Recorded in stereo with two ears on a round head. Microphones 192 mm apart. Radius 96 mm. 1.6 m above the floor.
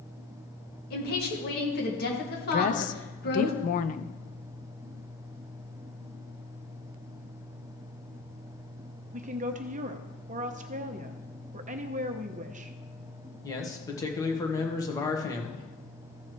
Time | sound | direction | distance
0.9 | a woman speaking | 50° left (ahead or behind) | 2 m
2.5 | a woman speaking | 40° left (ahead or behind) | 0.5 m
9.1 | a woman speaking | 35° right (ahead or behind) | 0.9 m
13.4 | a man speaking | 15° left (ahead or behind) | 1.4 m